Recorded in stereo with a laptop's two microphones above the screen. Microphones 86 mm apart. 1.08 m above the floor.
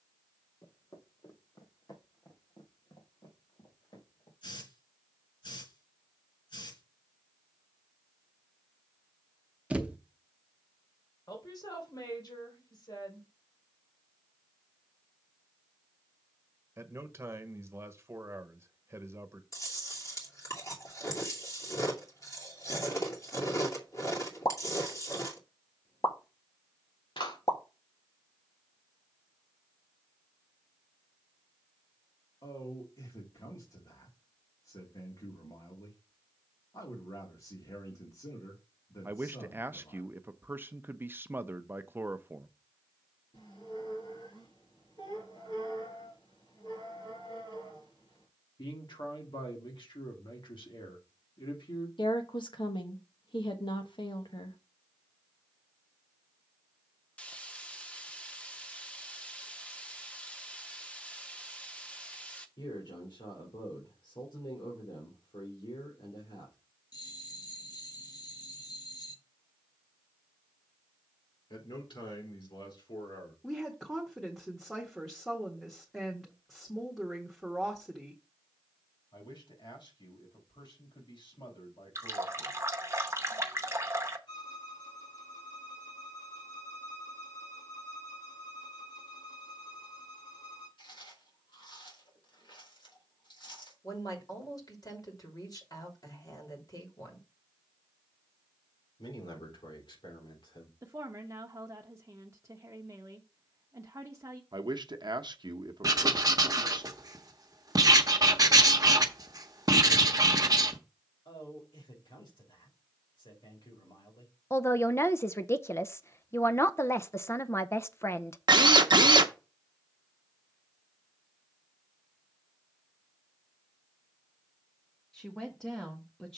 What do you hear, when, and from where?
0.6 s footsteps: 40° left (ahead or behind), 1.9 m; by 4.3 s 70° left (ahead or behind), 3.5 m
4.4 s a hiss: 75° left (ahead or behind), 5 m
9.7 s a thud: 15° right (ahead or behind), 0.6 m
11.3 s a woman speaking: 55° left (ahead or behind), 3 m
16.8 s a man speaking: 30° right (ahead or behind), 1.2 m
19.5 s chewing: 45° left (ahead or behind), 2.5 m
24.4 s a pop: 50° left (ahead or behind), 1.4 m
27.2 s a clap: 85° left, 3.5 m
32.4 s a man speaking: 60° left (ahead or behind), 2.5 m
39.0 s a man speaking: 25° right (ahead or behind), 0.5 m
43.3 s a squeak: 80° left, 4.5 m
48.6 s a man speaking: 80° left, 2.0 m
52.0 s a woman speaking: 75° left (ahead or behind), 1.3 m
57.2 s frying: 15° left (ahead or behind), 0.7 m
62.6 s a man speaking: 85° left, 3 m
66.9 s a bell: 55° left (ahead or behind), 1.1 m
71.5 s a man speaking: 75° left (ahead or behind), 3.5 m
73.4 s a woman speaking: centre (ahead or behind), 1.8 m
79.1 s a man speaking: 80° left, 4.5 m
82.0 s a running tap: 35° right (ahead or behind), 0.7 m
84.3 s a violin: 65° left (ahead or behind), 3 m
90.8 s chewing: 80° left, 4 m
93.8 s a woman speaking: 50° left (ahead or behind), 3 m
99.0 s a man speaking: 80° left, 3.5 m
100.8 s a woman speaking: 40° right (ahead or behind), 0.6 m
104.5 s a man speaking: 65° right (ahead or behind), 0.8 m
105.8 s writing: 50° right (ahead or behind), 0.8 m
111.2 s a man speaking: 75° left (ahead or behind), 3 m
114.5 s a man speaking: 35° left (ahead or behind), 0.6 m
118.5 s a drill: 65° right (ahead or behind), 0.7 m
125.1 s a woman speaking: 10° left (ahead or behind), 1.3 m